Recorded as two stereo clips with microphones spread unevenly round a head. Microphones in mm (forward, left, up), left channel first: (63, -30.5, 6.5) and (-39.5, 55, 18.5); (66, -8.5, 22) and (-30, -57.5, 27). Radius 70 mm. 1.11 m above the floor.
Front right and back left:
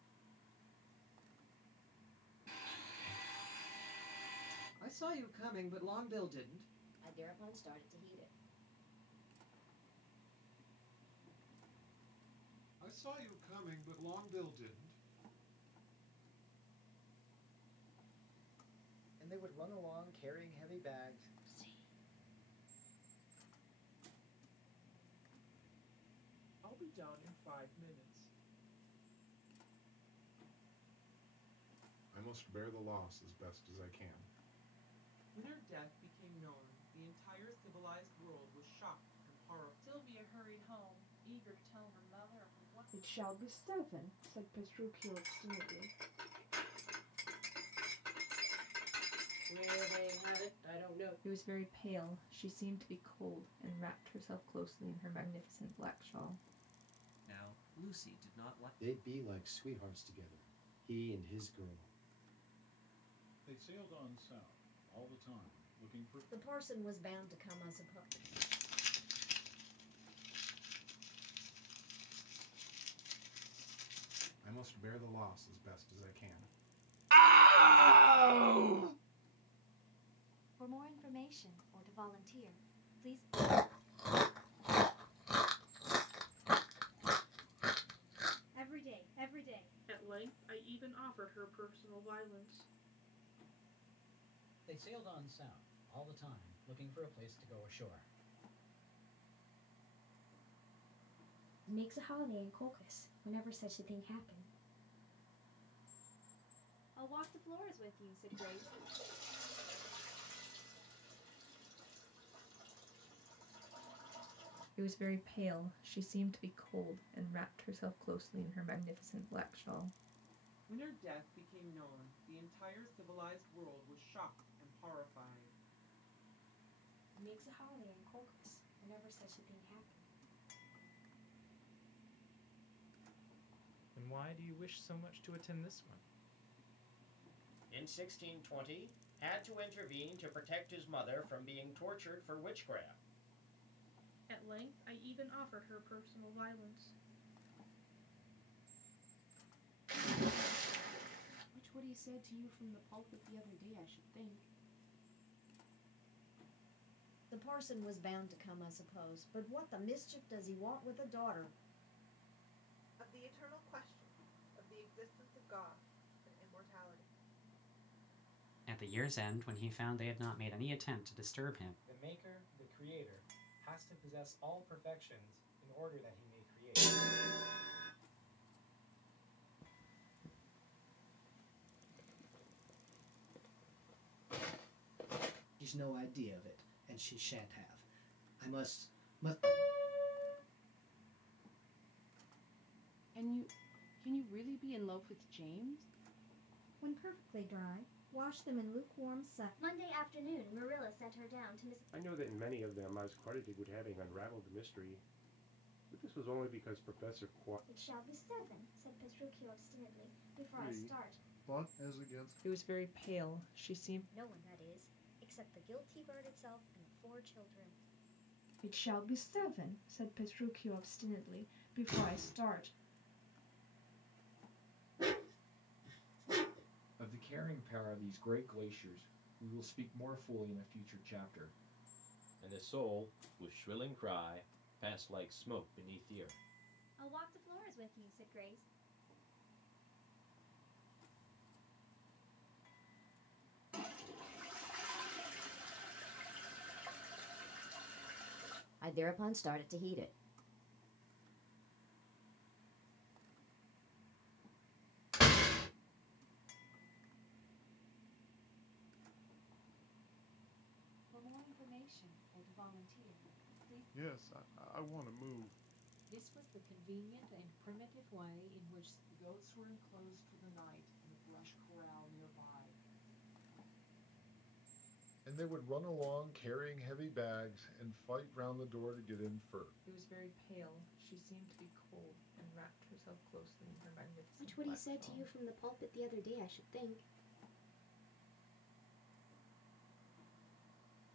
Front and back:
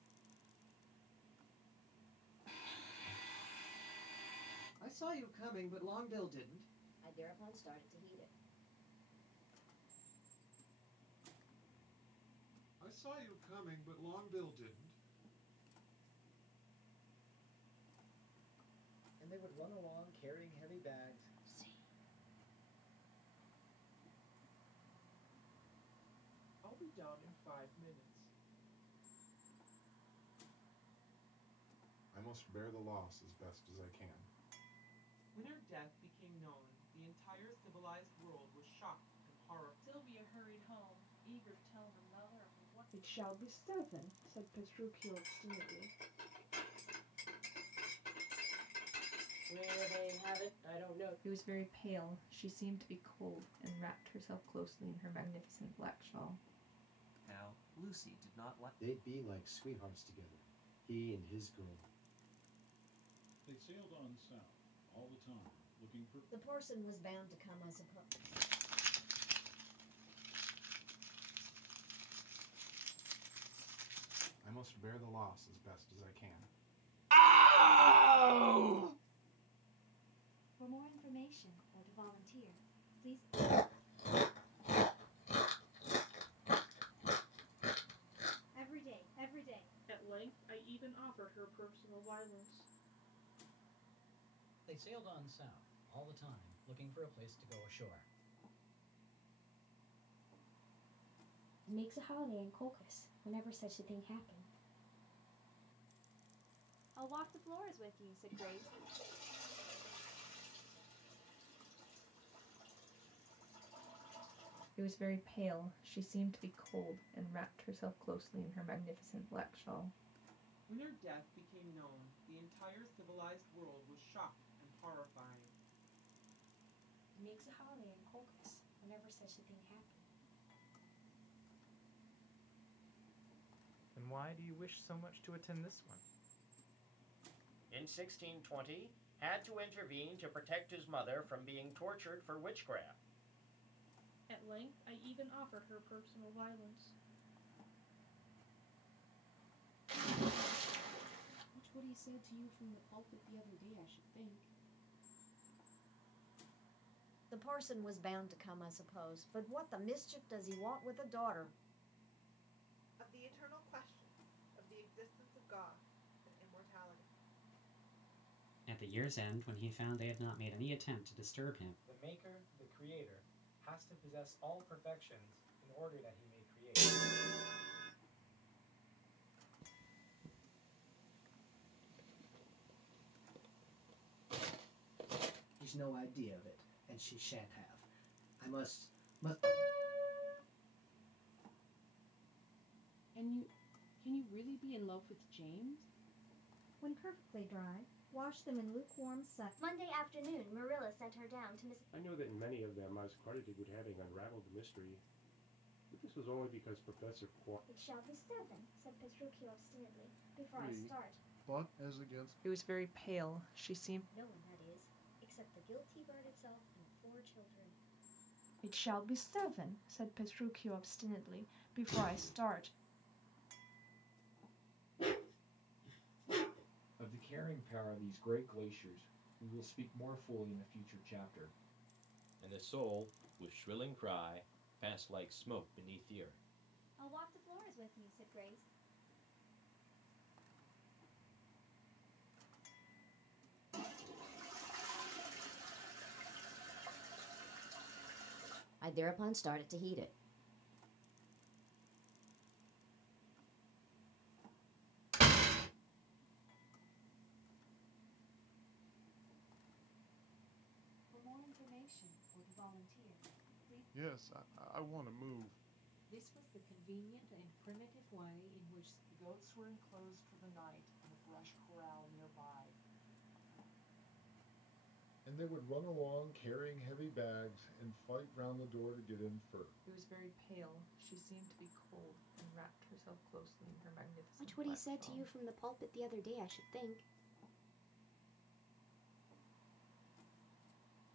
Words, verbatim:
I saw you coming, but Longbill didn't. I thereupon started to heat it. I saw you coming, but Longbill didn't. And they would run along carrying heavy bags. See. I'll be down in five minutes. I must bear the loss as best as I can. When her death became known, the entire civilized world was shocked and horrified. Sylvia hurried home, eager to tell her mother of what... It shall be seven, said Petruchio obstinately. Where they have it, I don't know. She was very pale. She seemed to be cold, and wrapped herself closely in her magnificent black shawl. Now, Lucy did not like... They'd be like sweethearts together, he and his girl. They sailed on south, all the time, looking for... The parson was bound to come, I suppose. I must bear the loss as best as I can. Ow! For more information or to volunteer, please... Every day, every day. At length, I even offered her personal violence. They sailed on south, all the time, looking for a place to go ashore. Makes a holiday in Colchis whenever such a thing happened. I'll walk the floors with you, said Grace. She was very pale. She seemed to be cold, and wrapped herself closely in her magnificent black shawl. When her death became known, the entire civilized world was shocked and horrified. It makes a holiday in Colchis whenever such a thing happened. Then why do you wish so much to attend this one? In sixteen twenty, had to intervene to protect his mother from being tortured for witchcraft. At length, I even offered her personal violence. Much what he said to you from the pulpit the other day, I should think. The parson was bound to come, I suppose. But what the mischief does he want with a daughter? Of the eternal question, of the existence of God and immortality. At the year's end, when he found they had not made any attempt to disturb him. The Maker, the Creator, has to possess all perfections in order that he may create. She's no idea of it, and she shan't have. I must... must... Can you... can you really be in love with James? When perfectly dry, wash them in lukewarm sun. Monday afternoon, Marilla sent her down to Missus I know that many of them I was credited with having unraveled the mystery, but this was only because Professor Qua... It shall be seven, said Petruchio obstinately, before Three. I start. But as against... She was very pale. She seemed... No one, that is, except the guilty bird itself and the four children. It shall be seven, said Petruchio obstinately, before I start. Of the carrying power of these great glaciers, we will speak more fully in a future chapter. And the soul, with shrilling cry, passed like smoke beneath the earth. I'll walk the floors with you, said Grace. I thereupon started to heat it. For more information or to volunteer, please... Yes, I, I want to move. This was the convenient and primitive way in which the goats were enclosed for the night in a brush corral nearby. And they would run along carrying heavy bags and fight round the door to get in first. She was very pale. She seemed to be cold and wrapped herself closely in her magnificent Much what he said shawl. To you from the pulpit the other day, I should think.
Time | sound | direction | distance
2.5 | a blender | 110° left | 2.5 m
4.8 | a man speaking | 105° left | 1.7 m
7.0 | a woman speaking | 95° left | 1.6 m
12.8 | a man speaking | 115° left | 2 m
19.2 | a man speaking | 55° left | 1.2 m
21.4 | whispering | 90° right | 1.2 m
26.6 | a woman speaking | 105° left | 1.8 m
32.1 | a man speaking | 95° left | 1.8 m
35.4 | a woman speaking | 105° left | 2.5 m
39.8 | a woman speaking | 75° left | 2 m
42.9 | a woman speaking | 85° left | 0.8 m
45.0 | cutlery clinking | 70° left | 1.9 m
49.5 | a woman speaking | 135° left | 1.3 m
51.2 | a woman speaking | 160° right | 1.5 m
57.3 | a man speaking | 50° right | 0.8 m
58.8 | a man speaking | 95° left | 1.8 m
63.5 | a man speaking | 70° left | 1.6 m
66.3 | a woman speaking | 60° left | 2 m
68.1 | crumpling | 80° right | 0.6 m
74.4 | a man speaking | 140° left | 1.1 m
77.1 | a scream | 170° left | 0.5 m
80.6 | a woman speaking | 45° left | 1.1 m
83.3 | chewing | 50° left | 0.9 m
88.5 | a woman speaking | 100° left | 1.6 m
89.9 | a woman speaking | 60° left | 2.0 m
94.7 | a man speaking | 145° right | 1.6 m
101.7 | a woman speaking | 150° left | 0.9 m
107.0 | a woman speaking | 70° right | 0.7 m
108.3 | a toilet flushing | 85° left | 1.9 m
114.8 | a woman speaking | 120° left | 0.9 m
120.7 | a woman speaking | 135° right | 1.3 m
127.2 | a woman speaking | 145° right | 1.7 m
134.0 | a man speaking | 40° right | 0.6 m
137.7 | a man speaking | 80° right | 1.3 m
144.3 | a woman speaking | 160° left | 0.8 m
149.9 | a splash | 170° left | 0.8 m
151.5 | a woman speaking | 60° left | 1.8 m
157.3 | a woman speaking | 70° right | 1.0 m
163.0 | a woman speaking | 135° right | 1.6 m
168.7 | a man speaking | 45° left | 1.1 m
171.8 | a man speaking | 105° left | 2 m
176.8 | a chime | 160° right | 0.9 m
179.6 | cutlery clinking | 120° right | 0.7 m
185.6 | a man speaking | 105° left | 0.8 m
189.4 | a piano | 115° right | 1.2 m
193.2 | a woman speaking | 45° left | 0.6 m
196.8 | a woman speaking | 110° left | 0.6 m
199.6 | a woman speaking | 80° right | 1.3 m
201.9 | a man speaking | 55° left | 0.6 m
207.7 | a woman speaking | 100° left | 2 m
210.6 | a man speaking | 110° right | 0.8 m
212.4 | a woman speaking | 60° right | 0.6 m
214.1 | a woman speaking | 55° left | 1.0 m
218.6 | a woman speaking | 65° right | 1.1 m
221.9 | a camera shutter | 65° left | 0.9 m
225.0 | a dog barking | 85° left | 0.9 m
227.0 | a man speaking | 95° left | 1.2 m
232.4 | a man speaking | 165° right | 0.9 m
237.0 | a woman speaking | 145° left | 1.3 m
243.7 | a toilet flushing | 165° right | 0.7 m
248.8 | a woman speaking | 160° right | 0.6 m
255.1 | a door slam | 130° right | 1.5 m
261.1 | a woman speaking | 90° left | 2 m
263.9 | a man speaking | 100° right | 0.5 m
266.1 | a woman speaking | 85° left | 1.4 m
269.1 | a woman speaking | 75° right | 1.3 m
275.3 | a man speaking | 55° left | 1.0 m
279.9 | a woman speaking | 100° right | 1.4 m
284.4 | a woman speaking | 65° right | 0.7 m